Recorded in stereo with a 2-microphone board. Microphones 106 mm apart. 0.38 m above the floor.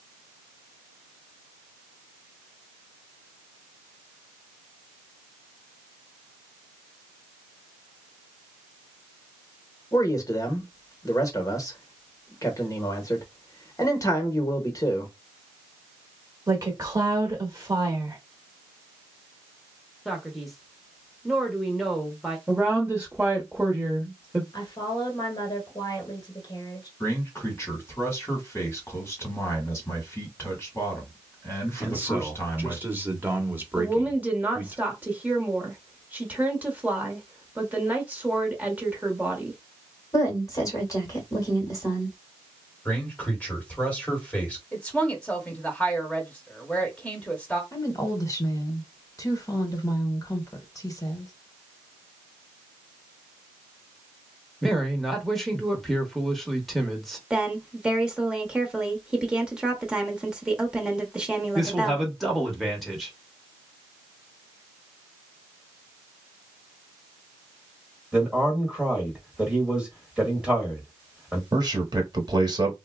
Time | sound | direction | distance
9.9 | a man speaking | 30° left (ahead or behind) | 0.9 m
16.5 | a woman speaking | 30° right (ahead or behind) | 1.0 m
20.1 | a man speaking | centre (ahead or behind) | 0.8 m
22.5 | a woman speaking | 15° right (ahead or behind) | 0.9 m
24.5 | a woman speaking | 40° left (ahead or behind) | 1.8 m
27.0 | a man speaking | 25° left (ahead or behind) | 1.4 m
31.8 | a man speaking | 20° right (ahead or behind) | 0.8 m
33.8 | a woman speaking | 15° right (ahead or behind) | 1.0 m
40.1 | a woman speaking | 30° left (ahead or behind) | 1.5 m
42.9 | a man speaking | 15° left (ahead or behind) | 1.7 m
44.7 | a woman speaking | 10° left (ahead or behind) | 0.8 m
47.7 | a woman speaking | 30° left (ahead or behind) | 0.9 m
54.6 | a man speaking | centre (ahead or behind) | 0.9 m
57.3 | a woman speaking | 10° right (ahead or behind) | 0.8 m
61.5 | a man speaking | centre (ahead or behind) | 1.2 m
68.1 | a man speaking | 10° right (ahead or behind) | 1.3 m
71.5 | a man speaking | 40° right (ahead or behind) | 1.0 m